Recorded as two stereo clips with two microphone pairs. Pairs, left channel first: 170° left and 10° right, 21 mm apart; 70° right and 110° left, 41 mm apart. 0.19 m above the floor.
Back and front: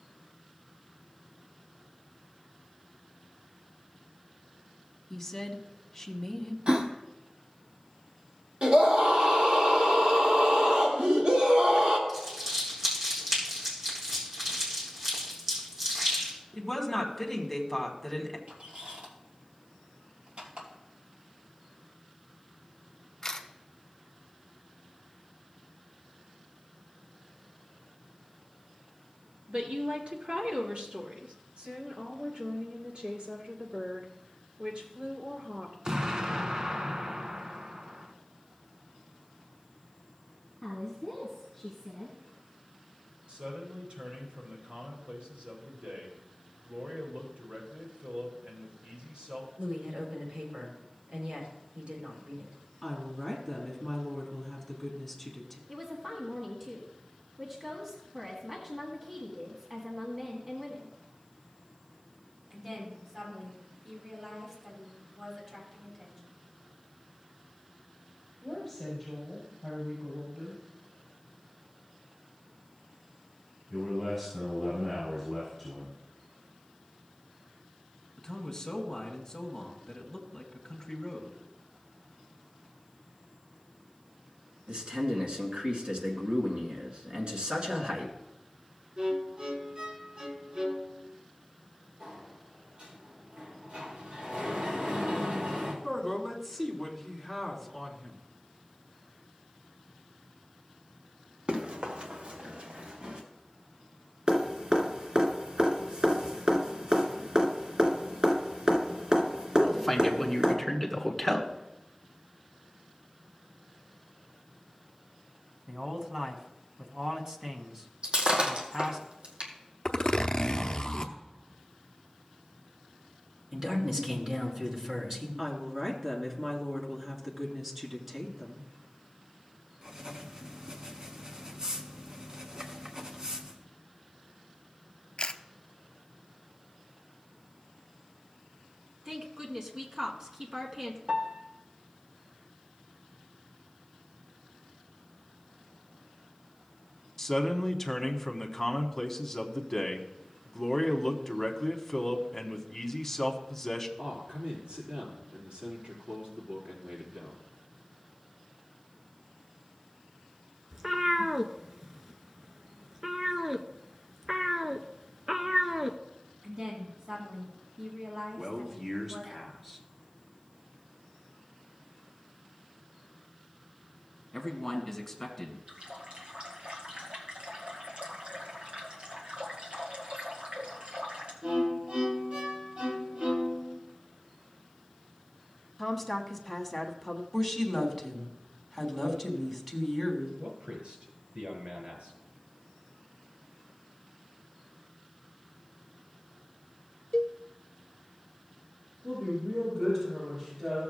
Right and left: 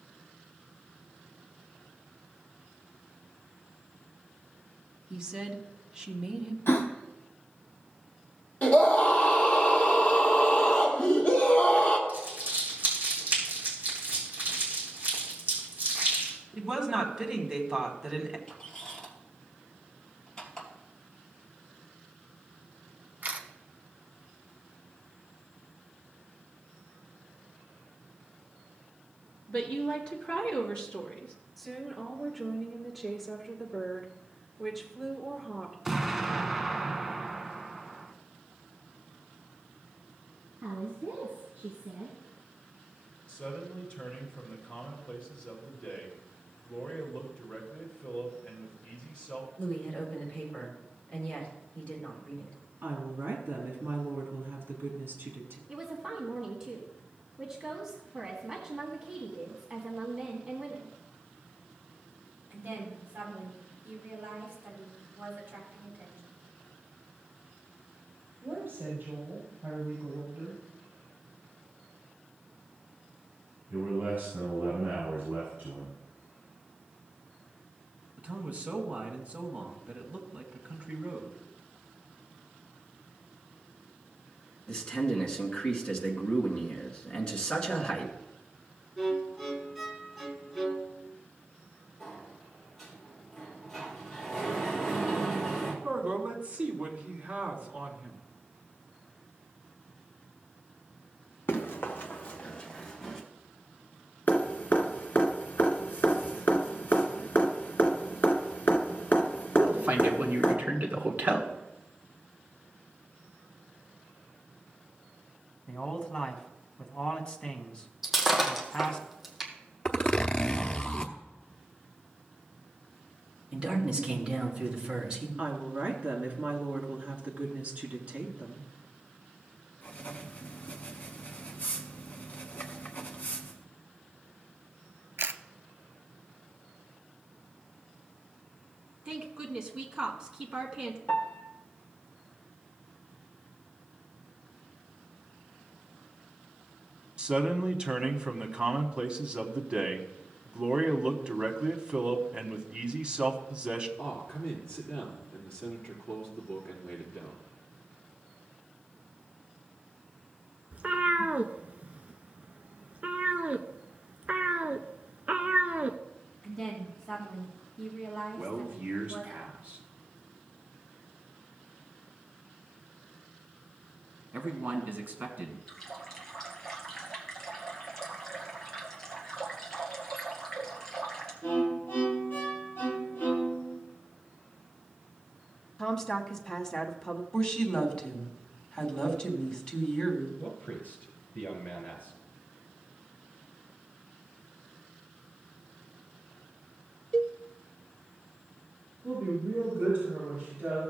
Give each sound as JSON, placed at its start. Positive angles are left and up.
{"t": 5.1, "sound": "a woman speaking", "azimuth_deg": 115, "distance_m": 1.0}
{"t": 6.7, "sound": "a gasp", "azimuth_deg": -55, "distance_m": 1.1}
{"t": 8.6, "sound": "a scream", "azimuth_deg": -25, "distance_m": 2.5}
{"t": 12.1, "sound": "crumpling", "azimuth_deg": 60, "distance_m": 4.5}
{"t": 16.5, "sound": "a woman speaking", "azimuth_deg": 110, "distance_m": 1.5}
{"t": 18.5, "sound": "a squeak", "azimuth_deg": 0, "distance_m": 3.0}
{"t": 23.2, "sound": "a camera shutter", "azimuth_deg": 110, "distance_m": 1.1}
{"t": 29.5, "sound": "a woman speaking", "azimuth_deg": -10, "distance_m": 2.5}
{"t": 31.6, "sound": "a woman speaking", "azimuth_deg": 15, "distance_m": 3.5}
{"t": 35.9, "sound": "an explosion", "azimuth_deg": 25, "distance_m": 0.8}
{"t": 40.6, "sound": "a woman speaking", "azimuth_deg": 80, "distance_m": 3.0}
{"t": 43.3, "sound": "a man speaking", "azimuth_deg": -10, "distance_m": 5.0}
{"t": 49.6, "sound": "a woman speaking", "azimuth_deg": -15, "distance_m": 4.5}
{"t": 52.8, "sound": "a woman speaking", "azimuth_deg": 80, "distance_m": 3.5}
{"t": 55.7, "sound": "a woman speaking", "azimuth_deg": 45, "distance_m": 1.8}
{"t": 62.5, "sound": "a woman speaking", "azimuth_deg": 55, "distance_m": 5.5}
{"t": 68.4, "sound": "a woman speaking", "azimuth_deg": 65, "distance_m": 5.5}
{"t": 73.7, "sound": "a man speaking", "azimuth_deg": 70, "distance_m": 6.0}
{"t": 78.2, "sound": "a man speaking", "azimuth_deg": 110, "distance_m": 1.8}
{"t": 84.7, "sound": "a man speaking", "azimuth_deg": -10, "distance_m": 2.0}
{"t": 89.0, "sound": "a violin", "azimuth_deg": 15, "distance_m": 1.1}
{"t": 92.0, "sound": "a sliding door", "azimuth_deg": 10, "distance_m": 4.5}
{"t": 95.8, "sound": "a man speaking", "azimuth_deg": 70, "distance_m": 2.0}
{"t": 101.5, "sound": "running footsteps", "azimuth_deg": -45, "distance_m": 2.5}
{"t": 104.3, "sound": "dripping", "azimuth_deg": -50, "distance_m": 2.5}
{"t": 109.5, "sound": "a man speaking", "azimuth_deg": 80, "distance_m": 1.7}
{"t": 115.7, "sound": "a man speaking", "azimuth_deg": -45, "distance_m": 1.2}
{"t": 118.0, "sound": "breaking glass", "azimuth_deg": 20, "distance_m": 1.7}
{"t": 119.8, "sound": "a zipper", "azimuth_deg": -140, "distance_m": 0.8}
{"t": 123.5, "sound": "a man speaking", "azimuth_deg": 45, "distance_m": 2.5}
{"t": 125.4, "sound": "a woman speaking", "azimuth_deg": 55, "distance_m": 2.5}
{"t": 129.8, "sound": "writing", "azimuth_deg": -50, "distance_m": 1.1}
{"t": 135.2, "sound": "a camera shutter", "azimuth_deg": 130, "distance_m": 0.6}
{"t": 139.1, "sound": "a woman speaking", "azimuth_deg": 45, "distance_m": 2.0}
{"t": 141.1, "sound": "a piano", "azimuth_deg": -30, "distance_m": 1.4}
{"t": 147.2, "sound": "a man speaking", "azimuth_deg": 110, "distance_m": 1.1}
{"t": 154.0, "sound": "a man speaking", "azimuth_deg": -10, "distance_m": 4.0}
{"t": 160.7, "sound": "a cat meowing", "azimuth_deg": 60, "distance_m": 0.7}
{"t": 166.4, "sound": "a woman speaking", "azimuth_deg": -10, "distance_m": 1.9}
{"t": 168.4, "sound": "a man speaking", "azimuth_deg": 55, "distance_m": 2.5}
{"t": 174.3, "sound": "a man speaking", "azimuth_deg": 100, "distance_m": 1.9}
{"t": 175.7, "sound": "a running tap", "azimuth_deg": 10, "distance_m": 2.0}
{"t": 181.4, "sound": "a violin", "azimuth_deg": -40, "distance_m": 2.5}
{"t": 185.8, "sound": "a woman speaking", "azimuth_deg": -120, "distance_m": 1.1}
{"t": 187.3, "sound": "a woman speaking", "azimuth_deg": -95, "distance_m": 1.6}
{"t": 190.4, "sound": "a man speaking", "azimuth_deg": -30, "distance_m": 5.0}
{"t": 197.1, "sound": "a cowbell", "azimuth_deg": -145, "distance_m": 1.0}
{"t": 199.0, "sound": "a woman speaking", "azimuth_deg": 50, "distance_m": 5.5}